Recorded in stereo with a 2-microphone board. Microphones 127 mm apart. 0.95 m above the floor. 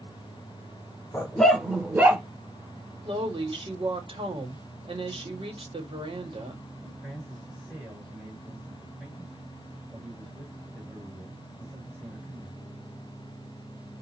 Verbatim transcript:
Slowly she walked home, and as she reached the veranda, Francis Sales made this acquaintance while he was with the girl was of the same opinion.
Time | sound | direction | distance
1.1 | a dog barking | 15° left (ahead or behind) | 1.0 m
3.0 | a woman speaking | 45° right (ahead or behind) | 1.5 m
6.8 | a man speaking | 5° right (ahead or behind) | 3.5 m